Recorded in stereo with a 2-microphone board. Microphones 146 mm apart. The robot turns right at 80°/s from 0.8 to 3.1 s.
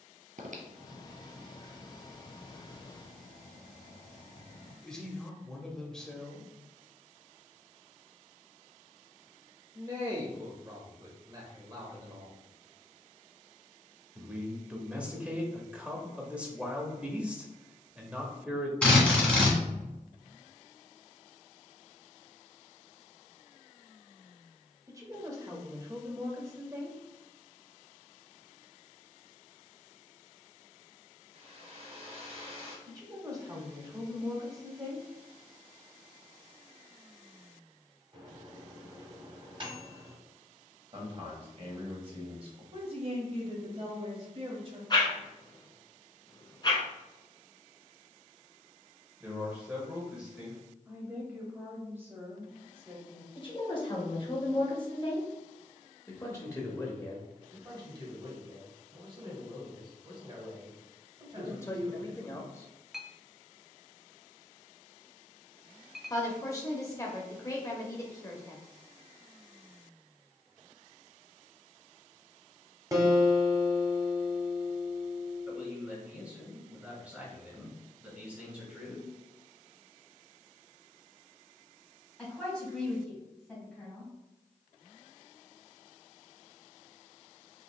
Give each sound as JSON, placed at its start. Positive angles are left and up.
{"t": 0.4, "sound": "breathing", "side_deg": -70, "distance_m": 1.2}
{"t": 4.8, "sound": "a man speaking", "side_deg": 5, "distance_m": 0.9}
{"t": 9.8, "sound": "a man speaking", "side_deg": -30, "distance_m": 0.9}
{"t": 14.2, "sound": "a man speaking", "side_deg": -10, "distance_m": 0.9}
{"t": 18.8, "sound": "a drill", "side_deg": 10, "distance_m": 1.7}
{"t": 24.9, "sound": "a woman speaking", "side_deg": -25, "distance_m": 1.0}
{"t": 31.3, "sound": "a hair dryer", "side_deg": -50, "distance_m": 1.2}
{"t": 32.9, "sound": "a woman speaking", "side_deg": -25, "distance_m": 1.3}
{"t": 38.1, "sound": "a microwave", "side_deg": -35, "distance_m": 1.4}
{"t": 40.9, "sound": "a man speaking", "side_deg": -45, "distance_m": 1.6}
{"t": 42.7, "sound": "a woman speaking", "side_deg": -45, "distance_m": 1.3}
{"t": 44.9, "sound": "a whoosh", "side_deg": 30, "distance_m": 1.2}
{"t": 49.2, "sound": "a man speaking", "side_deg": -10, "distance_m": 1.5}
{"t": 50.9, "sound": "a woman speaking", "side_deg": -15, "distance_m": 1.3}
{"t": 53.4, "sound": "a woman speaking", "side_deg": 35, "distance_m": 1.6}
{"t": 56.1, "sound": "a man speaking", "side_deg": 20, "distance_m": 0.9}
{"t": 57.5, "sound": "a man speaking", "side_deg": -35, "distance_m": 1.9}
{"t": 61.4, "sound": "a man speaking", "side_deg": 20, "distance_m": 0.9}
{"t": 62.9, "sound": "a clink", "side_deg": -5, "distance_m": 0.7}
{"t": 66.1, "sound": "a woman speaking", "side_deg": 25, "distance_m": 0.9}
{"t": 72.9, "sound": "a guitar", "side_deg": -25, "distance_m": 1.2}
{"t": 75.5, "sound": "a man speaking", "side_deg": -10, "distance_m": 1.8}
{"t": 82.2, "sound": "a woman speaking", "side_deg": 10, "distance_m": 1.7}